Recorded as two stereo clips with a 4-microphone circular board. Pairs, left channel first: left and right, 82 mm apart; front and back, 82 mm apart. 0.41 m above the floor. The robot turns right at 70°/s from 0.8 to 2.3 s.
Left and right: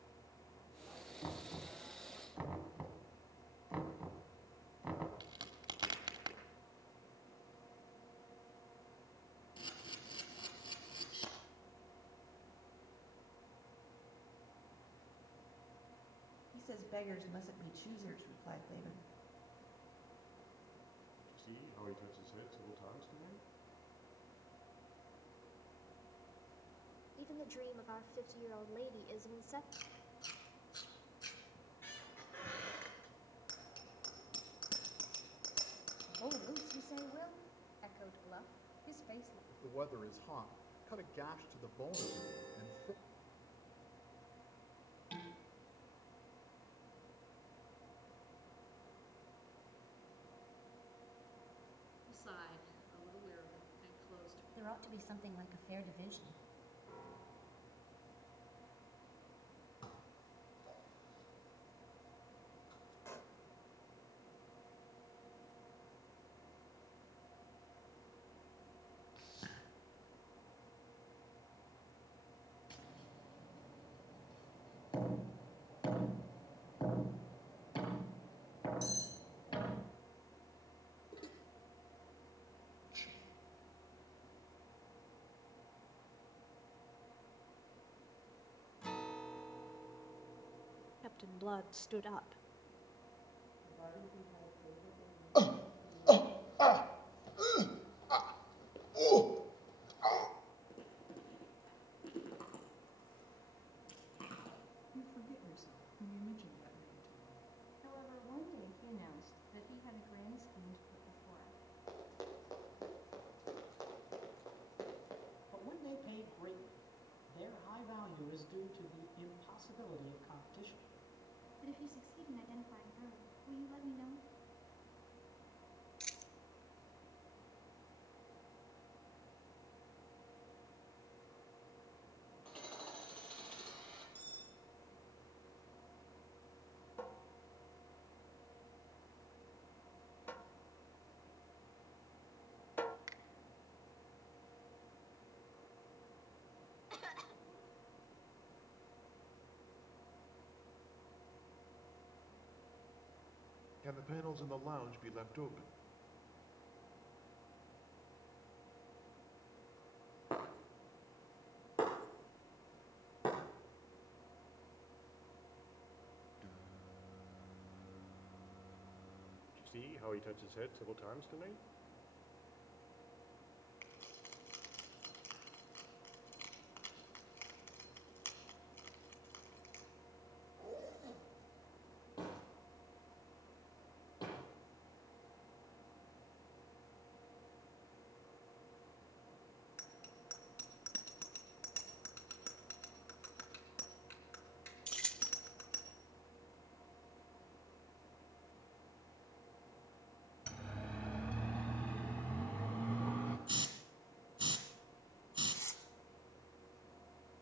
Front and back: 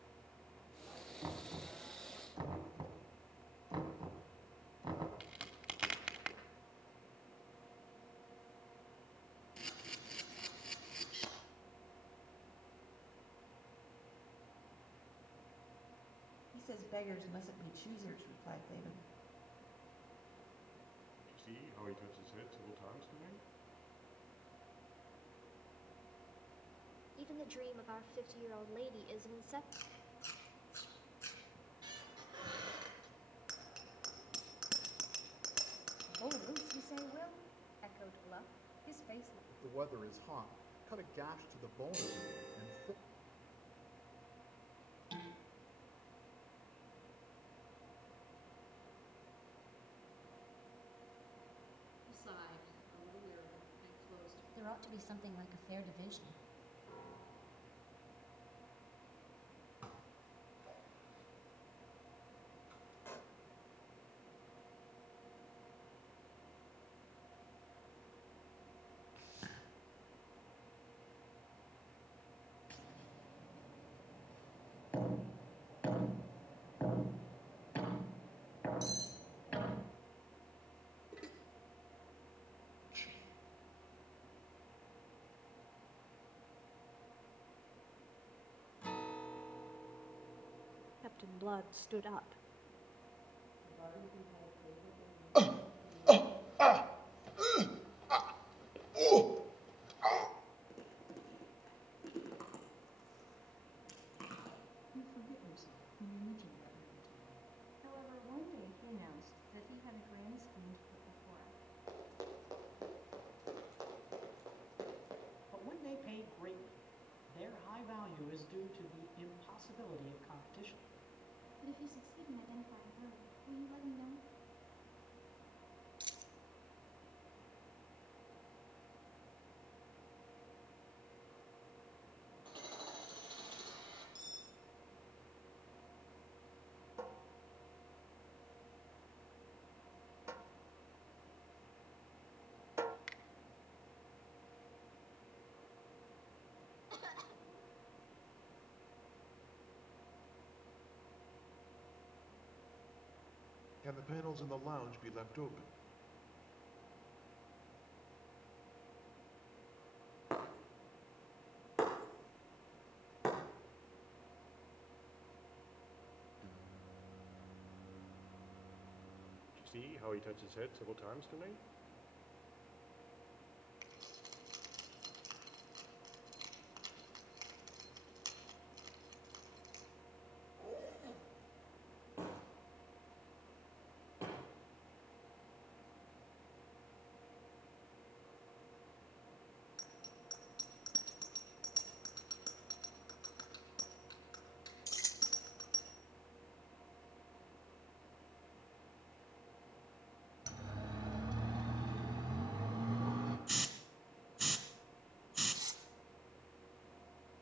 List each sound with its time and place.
1.2 s knocking: 120° left, 3 m; by 5.1 s 165° right, 3 m
5.2 s a crack: 105° right, 2 m
9.6 s a camera shutter: 80° left, 3.5 m
16.5 s a woman speaking: 50° left, 1.9 m
21.2 s a man speaking: 105° left, 3 m
27.2 s a woman speaking: 115° left, 1.1 m
29.7 s chewing: 55° left, 3.5 m
31.6 s a squeak: 150° left, 5.5 m
33.5 s a bicycle bell: 100° left, 3.5 m
36.1 s a woman speaking: 50° left, 1.8 m
39.5 s a man speaking: 135° left, 1.3 m
41.9 s a chime: 105° left, 4.5 m
45.1 s dishes clattering: 160° left, 7 m
52.1 s a woman speaking: straight behind, 4 m
54.5 s a woman speaking: 145° right, 2 m
56.9 s a piano: 45° left, 4.5 m
59.8 s dishes clattering: 105° left, 3 m
63.0 s a pop: 45° left, 1.2 m
69.2 s a whoosh: 115° left, 6.5 m
72.7 s tapping: 70° left, 9.5 m
78.8 s cutlery clinking: 145° right, 3.5 m
81.1 s dishes clattering: 100° left, 4 m
82.9 s whispering: 130° right, 2 m
88.8 s a guitar: 30° left, 0.5 m
91.0 s a woman speaking: 155° left, 0.7 m
93.6 s a woman speaking: 160° left, 10 m
95.3 s a shout: 100° left, 1.6 m
100.7 s chewing: 90° left, 7.5 m
104.9 s a woman speaking: 40° left, 4.5 m
107.8 s a woman speaking: 135° left, 3 m
111.9 s running footsteps: 135° left, 7.5 m; by 115.3 s 140° left, 9 m
115.5 s a man speaking: 75° left, 3.5 m
121.6 s a woman speaking: 165° right, 3 m
126.0 s a dropped coin: 170° left, 1.2 m
132.4 s hammering: 165° left, 8 m
134.2 s cutlery clinking: 155° left, 3 m
137.0 s a cupboard door: 145° left, 0.7 m
143.1 s a finger snap: 80° right, 1.1 m
146.9 s a cough: 175° right, 1.3 m
153.8 s a man speaking: 55° right, 1.5 m
160.3 s breaking glass: 90° left, 7 m
166.4 s singing: 175° right, 1.3 m
169.5 s a man speaking: 125° left, 1.2 m
173.8 s keys jangling: 150° left, 2.5 m
180.6 s a zipper: 125° right, 2.5 m
182.2 s a door slam: 125° left, 8 m
189.8 s a bicycle bell: 30° left, 3 m
194.9 s keys jangling: 15° left, 0.7 m
200.5 s a siren: 165° left, 2.5 m; by 203.4 s 155° left, 4.5 m
203.5 s a hiss: 95° right, 2 m
205.6 s tearing paper: 145° left, 1.9 m